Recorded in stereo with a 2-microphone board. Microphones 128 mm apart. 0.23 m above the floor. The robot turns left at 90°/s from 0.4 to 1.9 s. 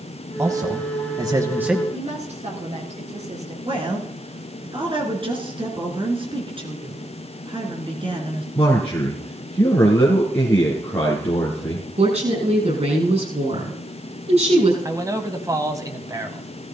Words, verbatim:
Also, as has been said, you must supplement its assistant. Well, thought I would just step over and speak to you. Hiram began in a... Marjorie, you're a little idiot, cried Dorothy. Fortunately, the rain was warm, and she was... I went over the falls in a barrel.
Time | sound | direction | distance
0.4 | a man speaking | 45° right | 1.3 m
1.9 | a woman speaking | 55° right (ahead or behind) | 4 m
3.6 | a woman speaking | 40° right (ahead or behind) | 3 m
8.6 | a man speaking | 15° left (ahead or behind) | 3 m
12.0 | a woman speaking | 60° right (ahead or behind) | 6.5 m
14.8 | a man speaking | 25° right (ahead or behind) | 1.5 m